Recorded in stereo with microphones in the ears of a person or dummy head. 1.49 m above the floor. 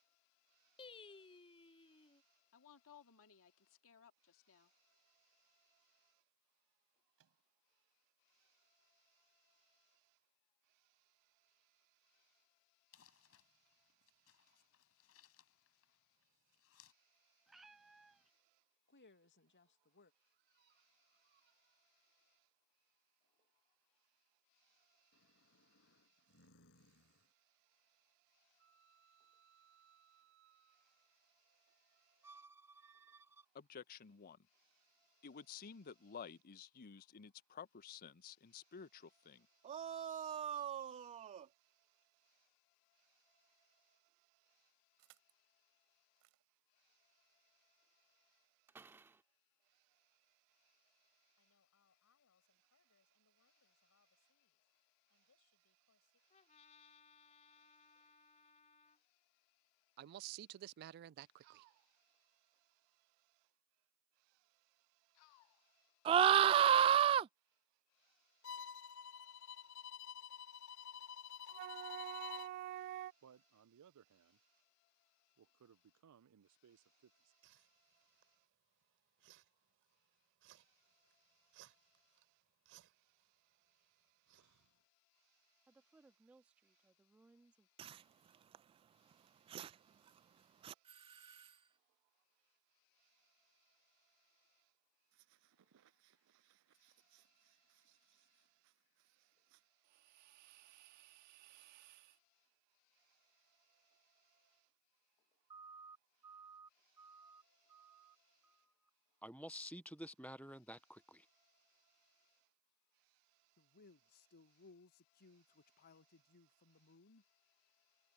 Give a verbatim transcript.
Eee! I want all the money I can scare up just now. Queer isn't just the word. Objection one. It would seem that light is used in its proper sense in spiritual things. Oh! And the wonders of all the seas, and this should be Corsica. I must see to this matter, and that quickly. Ah! But on the other hand, what could have become in the space of fifty seconds? At the foot of Mill Street are the ruins of... I must see to this matter, and that quickly. The will still rules the cubes which piloted you from the moon?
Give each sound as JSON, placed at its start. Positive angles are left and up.
{"t": 0.8, "sound": "singing", "side_deg": 25}
{"t": 2.5, "sound": "a woman speaking", "side_deg": 70}
{"t": 7.2, "sound": "a microwave", "side_deg": -85}
{"t": 12.9, "sound": "crumpling", "side_deg": 75}
{"t": 17.5, "sound": "a cat meowing", "side_deg": 5}
{"t": 18.9, "sound": "a woman speaking", "side_deg": 50}
{"t": 20.2, "sound": "a squeak", "side_deg": -60}
{"t": 25.1, "sound": "snoring", "side_deg": 60}
{"t": 28.6, "sound": "a flute", "side_deg": -70}
{"t": 32.2, "sound": "a violin", "side_deg": -5}
{"t": 33.5, "sound": "a man speaking", "side_deg": 45}
{"t": 39.6, "sound": "a shout", "side_deg": -25}
{"t": 45.0, "sound": "crushing", "side_deg": -55}
{"t": 48.7, "sound": "a door slam", "side_deg": -5}
{"t": 51.4, "sound": "a woman speaking", "side_deg": 85}
{"t": 56.3, "sound": "a trumpet", "side_deg": 35}
{"t": 60.0, "sound": "a man speaking", "side_deg": -60}
{"t": 66.0, "sound": "a scream", "side_deg": -30}
{"t": 68.4, "sound": "a violin", "side_deg": 75}
{"t": 71.5, "sound": "a flute", "side_deg": -45}
{"t": 73.2, "sound": "a man speaking", "side_deg": -65}
{"t": 77.4, "sound": "a whoosh", "side_deg": -70}
{"t": 84.3, "sound": "breathing", "side_deg": -70}
{"t": 85.7, "sound": "a woman speaking", "side_deg": 0}
{"t": 87.8, "sound": "a whoosh", "side_deg": -15}
{"t": 90.8, "sound": "a doorbell", "side_deg": -15}
{"t": 95.1, "sound": "a squeak", "side_deg": -65}
{"t": 99.8, "sound": "a hiss", "side_deg": -55}
{"t": 105.5, "sound": "a siren", "side_deg": -10}
{"t": 109.2, "sound": "a man speaking", "side_deg": 5}
{"t": 113.6, "sound": "a man speaking", "side_deg": 50}